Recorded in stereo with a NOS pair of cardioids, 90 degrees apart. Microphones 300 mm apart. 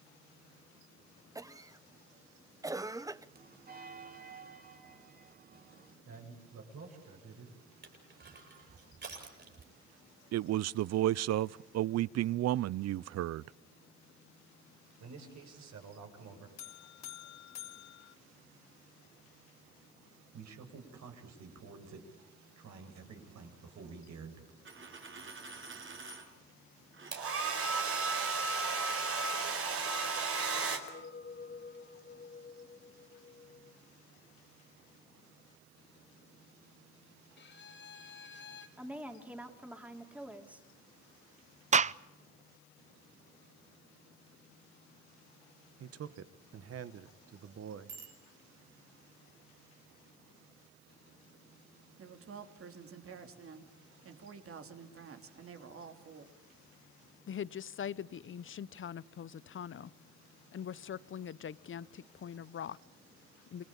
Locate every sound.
1.4 s a cough: 10° right, 1.0 m
3.4 s a bell: 30° right, 3 m
6.0 s a man speaking: 55° right, 8 m
7.8 s crushing: 35° right, 8 m
10.3 s a man speaking: 60° right, 0.6 m
15.0 s a man speaking: 65° right, 7.5 m
16.6 s a buzzer: 65° left, 1.4 m
20.3 s a man speaking: 65° right, 6 m
24.6 s a dropped coin: 45° right, 5.5 m
27.1 s a hair dryer: 50° right, 4.5 m
30.9 s a clink: 40° left, 1.6 m
37.4 s a violin: 35° left, 3 m
38.8 s a woman speaking: 5° right, 4 m
41.7 s a gunshot: 25° right, 0.6 m
45.8 s a man speaking: 50° right, 1.5 m
47.9 s a bicycle bell: 65° right, 6.5 m
52.0 s a woman speaking: 45° right, 3.5 m
57.3 s a woman speaking: 40° left, 0.8 m